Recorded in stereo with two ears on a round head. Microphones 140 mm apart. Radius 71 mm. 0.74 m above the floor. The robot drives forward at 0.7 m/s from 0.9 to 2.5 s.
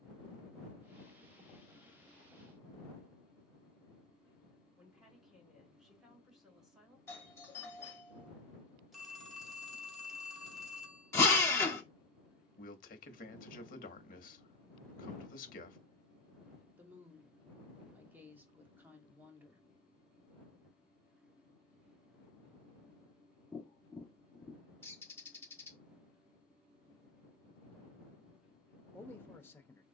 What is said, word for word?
When Patty came in, she found Priscilla silent. We'll take advantage of the darkness. Come to the skiff. The moon. I gazed with a kind of wonder. Only for a second or two.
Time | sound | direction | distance
4.8 | a woman speaking | centre (ahead or behind) | 2.5 m
7.1 | a doorbell | 15° left (ahead or behind) | 1.7 m
8.9 | a phone ringing | centre (ahead or behind) | 1.2 m
11.1 | a drill | 20° left (ahead or behind) | 1.1 m
12.6 | a man speaking | 55° left (ahead or behind) | 0.9 m
16.8 | a woman speaking | 15° right (ahead or behind) | 1.3 m
23.5 | tapping | 15° left (ahead or behind) | 1.8 m
24.8 | a bird | 15° left (ahead or behind) | 0.7 m
28.9 | a man speaking | 15° left (ahead or behind) | 0.6 m